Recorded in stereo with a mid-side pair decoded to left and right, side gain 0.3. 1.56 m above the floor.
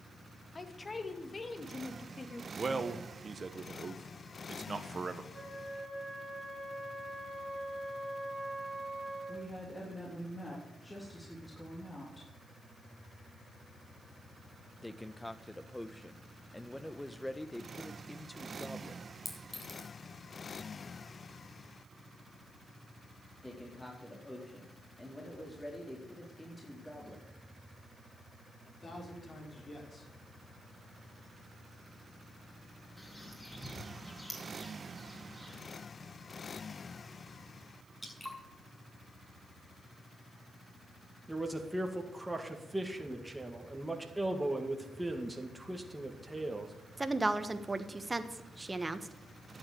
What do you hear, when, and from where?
0.6 s a man speaking: 40° left, 1.7 m
2.6 s a man speaking: 45° right, 1.3 m
5.3 s a flute: 15° left, 5.5 m
9.3 s a woman speaking: 20° left, 3.5 m
14.8 s a man speaking: 15° left, 1.0 m
19.2 s a clink: 35° left, 4 m
23.4 s a man speaking: 15° left, 3.5 m
28.6 s a man speaking: 50° left, 4 m
33.0 s a bird: 20° left, 5 m
38.0 s dripping: 10° left, 7 m
41.3 s a man speaking: 15° right, 2.0 m
47.0 s a woman speaking: 25° right, 1.3 m